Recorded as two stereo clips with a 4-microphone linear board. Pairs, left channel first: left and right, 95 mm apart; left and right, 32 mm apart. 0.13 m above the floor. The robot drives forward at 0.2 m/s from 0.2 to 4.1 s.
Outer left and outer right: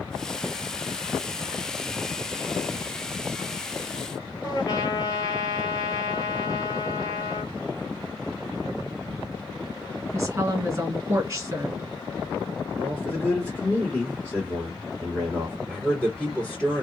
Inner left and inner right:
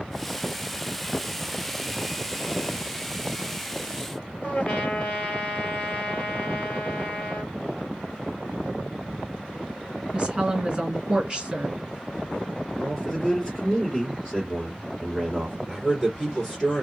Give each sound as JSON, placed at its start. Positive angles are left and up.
{"t": 4.4, "sound": "a trumpet", "side_deg": 40, "distance_m": 1.5}
{"t": 10.1, "sound": "a woman speaking", "side_deg": -30, "distance_m": 1.5}
{"t": 12.8, "sound": "a man speaking", "side_deg": 15, "distance_m": 2.0}
{"t": 15.7, "sound": "a man speaking", "side_deg": 5, "distance_m": 2.5}